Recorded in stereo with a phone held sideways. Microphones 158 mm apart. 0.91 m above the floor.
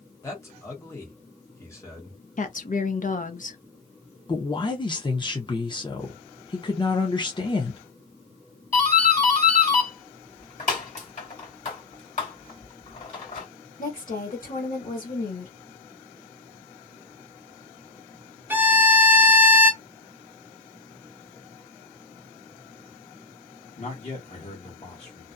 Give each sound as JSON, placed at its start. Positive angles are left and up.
{"t": 0.2, "sound": "a man speaking", "side_deg": 20, "distance_m": 1.2}
{"t": 2.4, "sound": "a woman speaking", "side_deg": 60, "distance_m": 0.6}
{"t": 4.3, "sound": "a man speaking", "side_deg": 30, "distance_m": 0.6}
{"t": 8.7, "sound": "a doorbell", "side_deg": 55, "distance_m": 1.8}
{"t": 13.8, "sound": "a woman speaking", "side_deg": 65, "distance_m": 1.5}
{"t": 18.5, "sound": "a violin", "side_deg": -15, "distance_m": 0.5}
{"t": 23.8, "sound": "a man speaking", "side_deg": 45, "distance_m": 1.3}